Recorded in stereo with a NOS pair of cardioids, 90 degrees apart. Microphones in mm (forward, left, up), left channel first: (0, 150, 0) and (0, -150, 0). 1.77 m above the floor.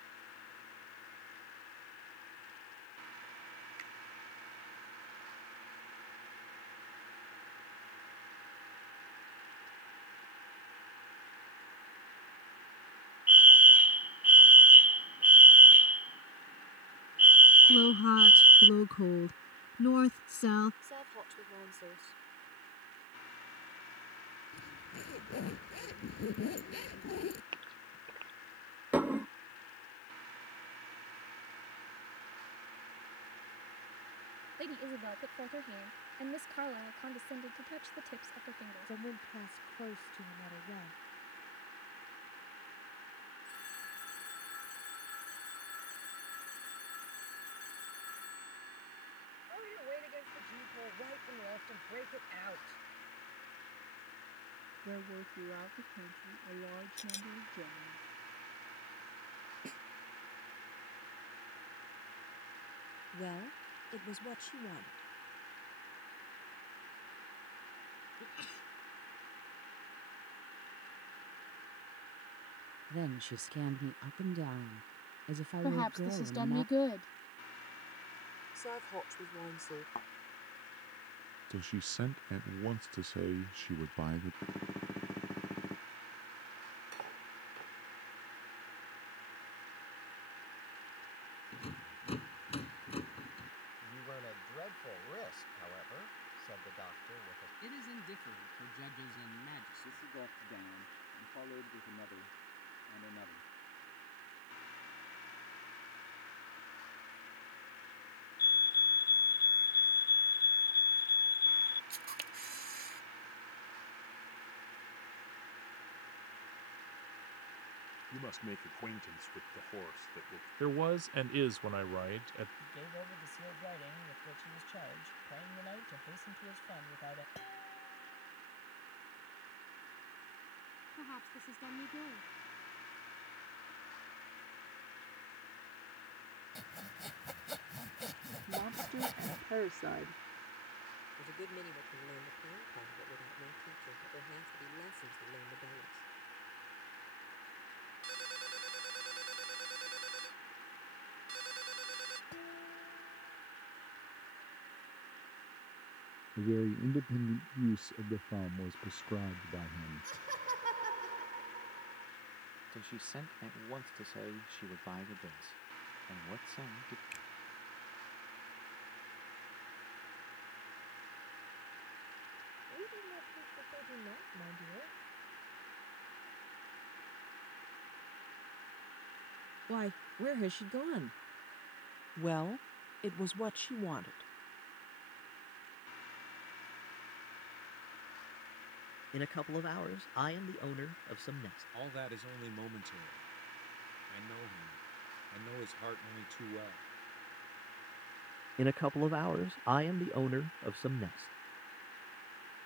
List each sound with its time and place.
3.8 s a finger snap: 70° right
13.3 s a fire alarm: 5° right
17.7 s a woman speaking: 50° left
20.8 s a woman speaking: 20° right
24.5 s a zipper: 55° left
27.5 s a gasp: 15° right
28.9 s dishes clattering: 5° right
34.6 s a woman speaking: 35° right
38.9 s a woman speaking: 30° left
43.5 s a phone ringing: 55° left
49.5 s a woman speaking: 30° right
54.9 s a woman speaking: 45° right
57.0 s a camera shutter: 20° left
59.6 s a snare drum: 25° right
63.1 s a woman speaking: 30° left
68.2 s a sneeze: 50° left
72.9 s a woman speaking: 50° right
75.6 s a woman speaking: 15° left
78.5 s a woman speaking: 10° left
80.0 s a thud: 25° left
81.5 s a man speaking: 55° right
84.4 s a gunshot: 10° left
86.9 s cutlery clinking: 55° right
91.5 s a rattle: 20° left
93.8 s a man speaking: 15° left
97.6 s a man speaking: 30° left
99.8 s a man speaking: 60° left
108.4 s a fire alarm: 35° left
111.9 s a camera shutter: 30° right
118.1 s a man speaking: 10° left
120.6 s a man speaking: 55° right
122.6 s a man speaking: 20° left
127.3 s dishes clattering: 20° left
131.0 s a woman speaking: 5° left
136.6 s sawing: straight ahead
138.5 s a woman speaking: 45° right
141.2 s a man speaking: 30° left
148.0 s a ringtone: 50° right
152.3 s dishes clattering: 55° left
156.4 s a man speaking: 5° right
160.0 s laughter: 30° right
162.7 s a man speaking: 5° right
167.1 s a finger snap: straight ahead
172.7 s a woman speaking: 25° right
179.7 s a woman speaking: 45° right
182.2 s a woman speaking: 5° left
189.1 s a man speaking: 40° left
191.7 s a man speaking: 40° right
198.6 s a man speaking: 5° right